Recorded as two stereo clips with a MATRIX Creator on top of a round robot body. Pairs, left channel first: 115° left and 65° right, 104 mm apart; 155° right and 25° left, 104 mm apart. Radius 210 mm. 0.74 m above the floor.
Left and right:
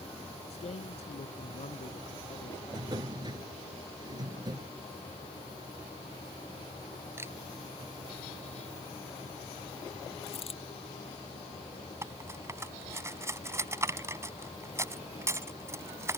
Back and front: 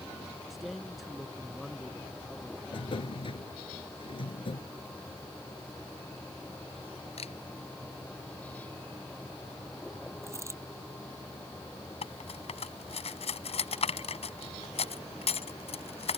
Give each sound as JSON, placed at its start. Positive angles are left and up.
{"t": 0.5, "sound": "a man speaking", "azimuth_deg": 110}
{"t": 2.7, "sound": "a drawer", "azimuth_deg": -120}
{"t": 7.2, "sound": "a camera shutter", "azimuth_deg": -135}
{"t": 10.2, "sound": "a dropped coin", "azimuth_deg": 85}
{"t": 12.0, "sound": "cutlery clinking", "azimuth_deg": -135}